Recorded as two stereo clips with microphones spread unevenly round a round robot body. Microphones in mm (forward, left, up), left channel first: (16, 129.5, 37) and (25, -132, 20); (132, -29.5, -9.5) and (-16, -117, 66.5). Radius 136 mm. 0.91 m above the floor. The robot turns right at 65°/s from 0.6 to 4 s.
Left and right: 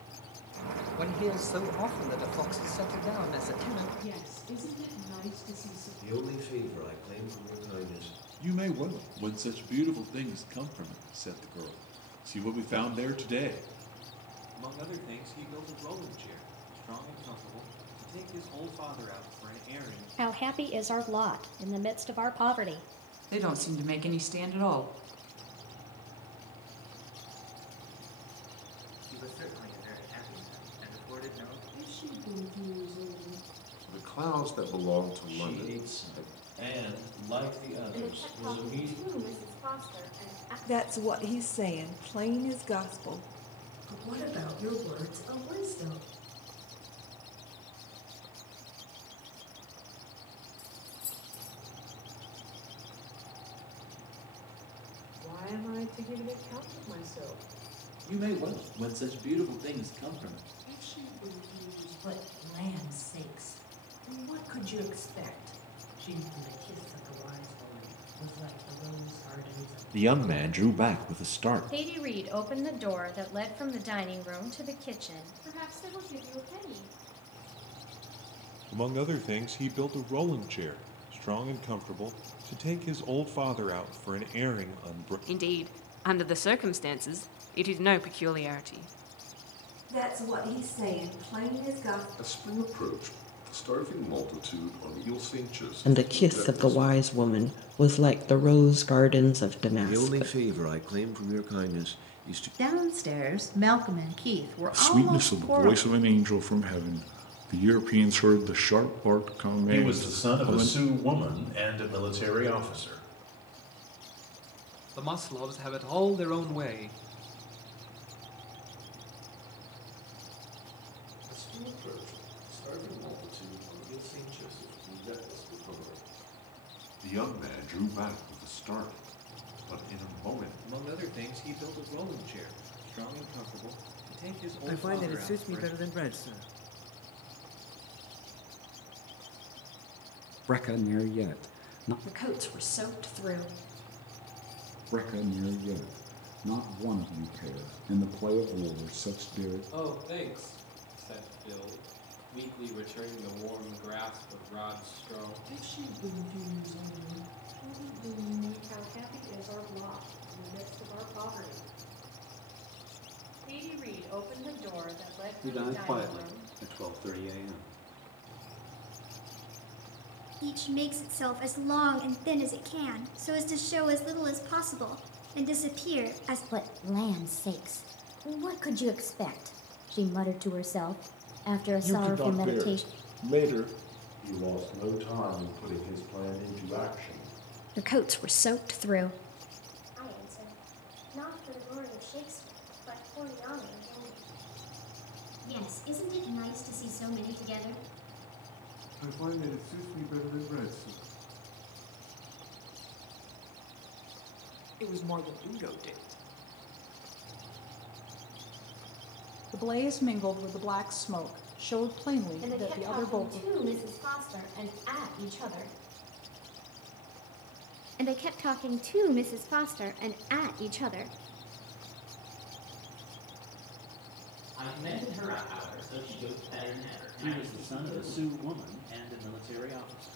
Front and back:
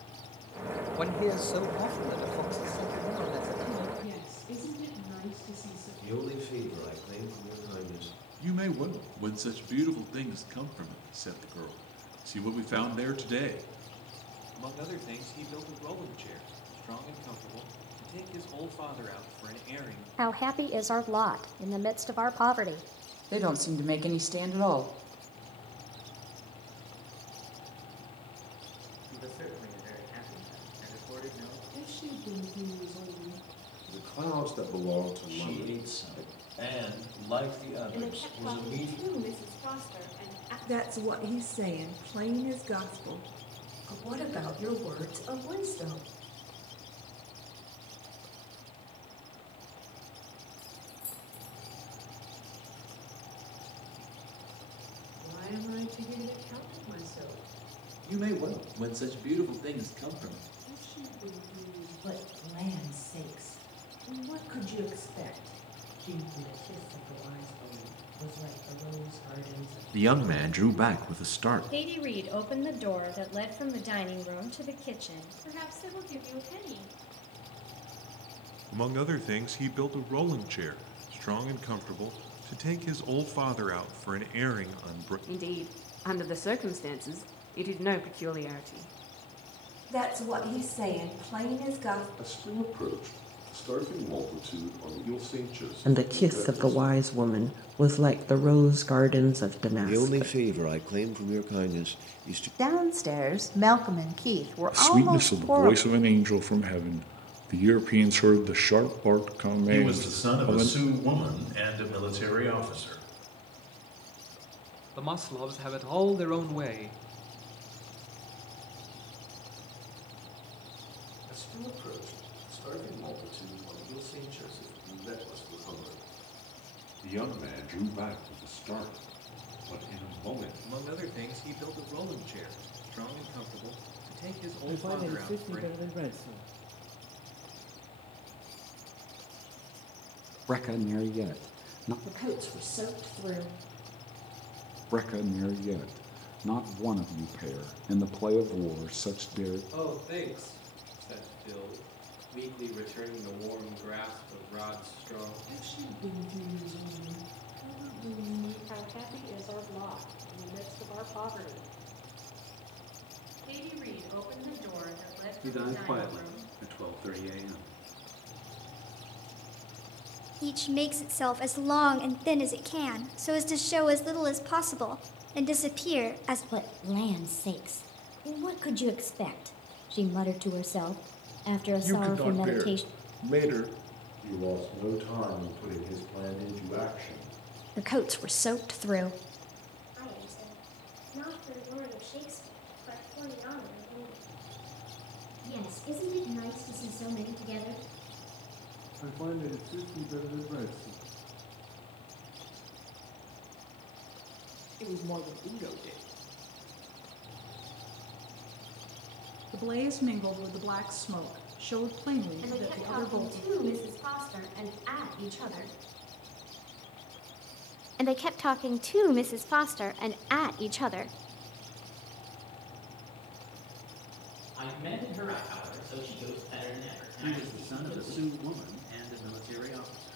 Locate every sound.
1.0 s a man speaking: 45° right, 1.0 m; by 3.9 s 145° left, 1.0 m
4.0 s a woman speaking: 40° left, 2 m
6.0 s a man speaking: 35° left, 5 m
8.4 s a man speaking: 150° right, 1.2 m
14.6 s a man speaking: 20° right, 2.5 m
20.2 s a woman speaking: 55° right, 0.7 m
23.3 s a woman speaking: 75° right, 1.4 m
29.1 s a man speaking: 65° left, 5.5 m
31.7 s a woman speaking: 45° right, 8 m
33.9 s a man speaking: 70° left, 1.5 m
35.3 s a man speaking: 30° right, 4.5 m
37.9 s a woman speaking: 10° right, 3.5 m
40.7 s a woman speaking: 160° left, 0.9 m
43.9 s a woman speaking: 50° right, 5 m
50.6 s keys jangling: 65° left, 6 m
55.2 s a woman speaking: 165° right, 4 m
58.0 s a man speaking: 135° right, 3 m
60.7 s a woman speaking: 85° left, 6 m
62.0 s a woman speaking: 70° left, 4 m
66.3 s a woman speaking: 5° right, 4.5 m
69.9 s a man speaking: 145° right, 0.8 m
71.7 s a woman speaking: straight ahead, 1.6 m
75.5 s a woman speaking: 10° right, 3.5 m
78.7 s a man speaking: 155° right, 0.6 m
85.3 s a woman speaking: 90° left, 0.6 m
89.9 s a woman speaking: 55° right, 7.5 m
92.2 s a man speaking: 110° left, 2.5 m
95.8 s a woman speaking: 90° left, 0.6 m
99.9 s a man speaking: 95° right, 0.7 m
102.6 s a woman speaking: 60° right, 1.1 m
104.7 s a man speaking: 110° right, 0.7 m
109.7 s a man speaking: 160° right, 3.5 m
115.0 s a man speaking: 5° right, 0.9 m
121.3 s a man speaking: 30° right, 6 m
127.0 s a man speaking: 80° left, 2.5 m
130.6 s a man speaking: 135° right, 1.9 m
134.7 s a man speaking: 140° left, 0.7 m
140.5 s a man speaking: 80° left, 0.7 m
142.1 s a woman speaking: 135° left, 1.8 m
144.9 s a man speaking: 45° right, 1.1 m
149.7 s a man speaking: 20° left, 7 m
155.5 s a woman speaking: 150° right, 4.5 m
158.7 s a woman speaking: 35° right, 2.5 m
163.5 s a woman speaking: 160° right, 4 m
165.4 s a man speaking: 160° right, 1.5 m
170.4 s a woman speaking: 50° right, 1.1 m
176.5 s a woman speaking: 15° left, 1.2 m
181.8 s a man speaking: 145° right, 1.1 m
184.2 s a man speaking: 15° left, 7 m
187.8 s a woman speaking: 70° left, 0.7 m
190.0 s a woman speaking: 10° left, 6 m
195.4 s a woman speaking: 95° left, 6 m
199.0 s a man speaking: 110° left, 1.9 m
204.8 s a woman speaking: 80° left, 1.3 m
209.5 s a woman speaking: 170° left, 0.9 m
212.4 s a woman speaking: 160° right, 4.5 m
218.0 s a woman speaking: 40° right, 0.7 m
224.6 s a man speaking: 15° right, 7 m
227.2 s a man speaking: 150° right, 1.6 m